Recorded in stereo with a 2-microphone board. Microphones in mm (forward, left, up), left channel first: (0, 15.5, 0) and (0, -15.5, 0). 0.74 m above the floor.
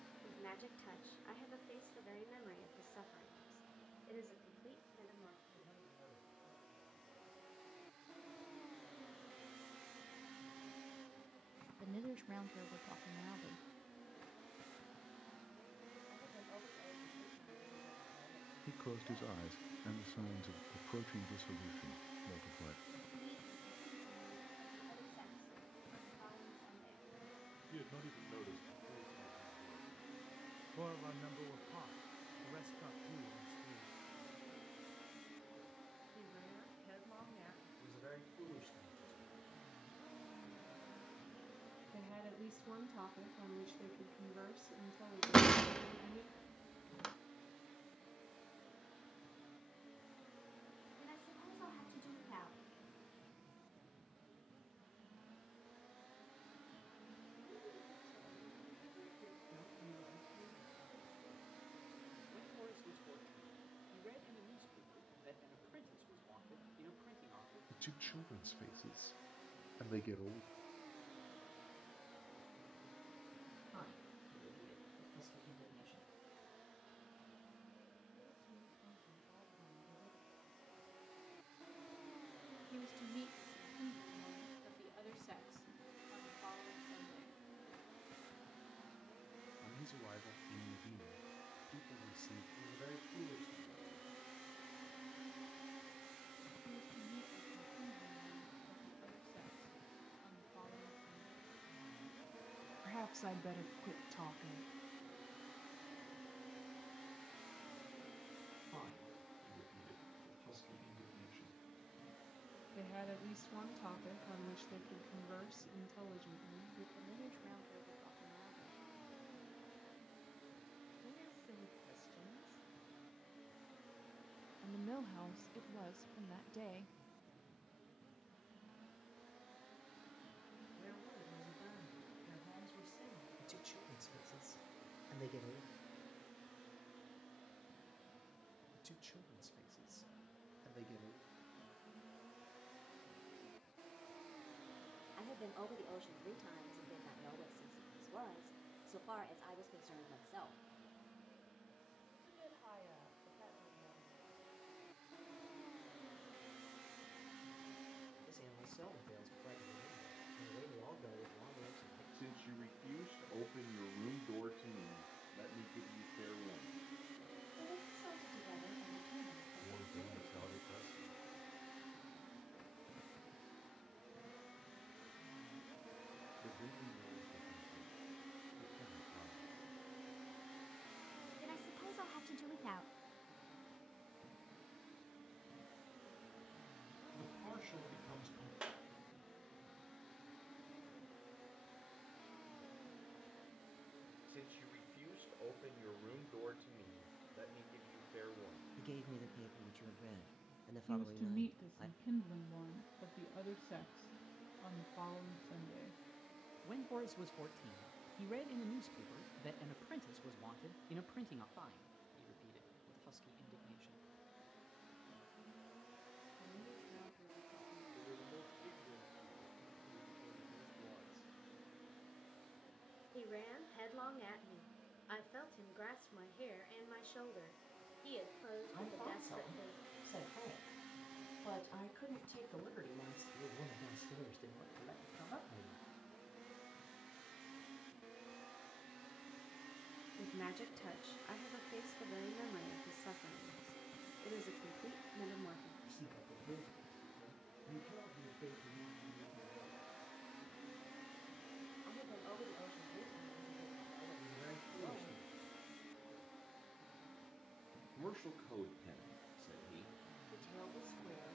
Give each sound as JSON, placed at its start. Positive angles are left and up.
{"t": 0.2, "sound": "a woman speaking", "side_deg": 70, "distance_m": 2.0}
{"t": 5.5, "sound": "a man speaking", "side_deg": 40, "distance_m": 4.5}
{"t": 11.8, "sound": "a woman speaking", "side_deg": -35, "distance_m": 0.5}
{"t": 16.1, "sound": "a woman speaking", "side_deg": -15, "distance_m": 4.0}
{"t": 18.7, "sound": "a man speaking", "side_deg": 40, "distance_m": 0.5}
{"t": 22.9, "sound": "a woman speaking", "side_deg": 65, "distance_m": 5.0}
{"t": 27.7, "sound": "a man speaking", "side_deg": 60, "distance_m": 1.7}
{"t": 30.8, "sound": "a man speaking", "side_deg": -40, "distance_m": 0.5}
{"t": 36.1, "sound": "a woman speaking", "side_deg": 10, "distance_m": 1.9}
{"t": 37.8, "sound": "a man speaking", "side_deg": 30, "distance_m": 3.5}
{"t": 41.9, "sound": "a woman speaking", "side_deg": -20, "distance_m": 3.0}
{"t": 45.2, "sound": "a door slam", "side_deg": 25, "distance_m": 0.7}
{"t": 51.0, "sound": "a woman speaking", "side_deg": 70, "distance_m": 5.0}
{"t": 57.4, "sound": "a woman speaking", "side_deg": 35, "distance_m": 9.5}
{"t": 59.5, "sound": "a woman speaking", "side_deg": 45, "distance_m": 7.5}
{"t": 62.3, "sound": "a man speaking", "side_deg": -65, "distance_m": 1.8}
{"t": 67.7, "sound": "a man speaking", "side_deg": 65, "distance_m": 0.9}
{"t": 73.7, "sound": "a woman speaking", "side_deg": 0, "distance_m": 8.0}
{"t": 78.1, "sound": "a woman speaking", "side_deg": 15, "distance_m": 6.5}
{"t": 82.7, "sound": "a woman speaking", "side_deg": -5, "distance_m": 2.5}
{"t": 89.6, "sound": "a man speaking", "side_deg": 35, "distance_m": 1.0}
{"t": 92.5, "sound": "a man speaking", "side_deg": 25, "distance_m": 7.0}
{"t": 96.7, "sound": "a woman speaking", "side_deg": 40, "distance_m": 1.1}
{"t": 102.8, "sound": "a woman speaking", "side_deg": 15, "distance_m": 1.1}
{"t": 108.7, "sound": "a woman speaking", "side_deg": 15, "distance_m": 6.5}
{"t": 112.8, "sound": "a woman speaking", "side_deg": 20, "distance_m": 1.2}
{"t": 117.0, "sound": "a woman speaking", "side_deg": -65, "distance_m": 1.0}
{"t": 121.0, "sound": "a woman speaking", "side_deg": 10, "distance_m": 1.2}
{"t": 124.6, "sound": "a woman speaking", "side_deg": 25, "distance_m": 0.6}
{"t": 130.8, "sound": "a woman speaking", "side_deg": 20, "distance_m": 5.5}
{"t": 133.4, "sound": "a man speaking", "side_deg": -15, "distance_m": 2.0}
{"t": 138.7, "sound": "a man speaking", "side_deg": 0, "distance_m": 1.3}
{"t": 145.2, "sound": "a woman speaking", "side_deg": -15, "distance_m": 1.9}
{"t": 152.1, "sound": "a woman speaking", "side_deg": -45, "distance_m": 3.0}
{"t": 158.3, "sound": "a man speaking", "side_deg": 30, "distance_m": 2.5}
{"t": 162.1, "sound": "a man speaking", "side_deg": -45, "distance_m": 1.5}
{"t": 167.6, "sound": "a woman speaking", "side_deg": 30, "distance_m": 4.0}
{"t": 169.6, "sound": "a man speaking", "side_deg": 65, "distance_m": 5.0}
{"t": 176.4, "sound": "a man speaking", "side_deg": 70, "distance_m": 1.7}
{"t": 181.4, "sound": "a woman speaking", "side_deg": 20, "distance_m": 0.7}
{"t": 187.1, "sound": "a man speaking", "side_deg": -25, "distance_m": 3.5}
{"t": 188.6, "sound": "a clap", "side_deg": -30, "distance_m": 2.5}
{"t": 194.3, "sound": "a man speaking", "side_deg": -70, "distance_m": 2.0}
{"t": 198.8, "sound": "a man speaking", "side_deg": 15, "distance_m": 0.7}
{"t": 200.9, "sound": "a woman speaking", "side_deg": 50, "distance_m": 0.9}
{"t": 206.6, "sound": "a man speaking", "side_deg": 10, "distance_m": 0.6}
{"t": 211.6, "sound": "a woman speaking", "side_deg": -15, "distance_m": 1.2}
{"t": 216.4, "sound": "a woman speaking", "side_deg": 20, "distance_m": 8.0}
{"t": 217.9, "sound": "a man speaking", "side_deg": -15, "distance_m": 1.3}
{"t": 223.1, "sound": "a woman speaking", "side_deg": 45, "distance_m": 2.0}
{"t": 228.7, "sound": "a woman speaking", "side_deg": 80, "distance_m": 5.0}
{"t": 233.3, "sound": "a man speaking", "side_deg": 50, "distance_m": 1.4}
{"t": 240.2, "sound": "a woman speaking", "side_deg": 20, "distance_m": 1.3}
{"t": 245.8, "sound": "a man speaking", "side_deg": 25, "distance_m": 7.0}
{"t": 251.8, "sound": "a woman speaking", "side_deg": 60, "distance_m": 3.0}
{"t": 254.2, "sound": "a man speaking", "side_deg": 30, "distance_m": 8.0}
{"t": 258.0, "sound": "a man speaking", "side_deg": 20, "distance_m": 1.5}
{"t": 260.3, "sound": "a woman speaking", "side_deg": 45, "distance_m": 2.5}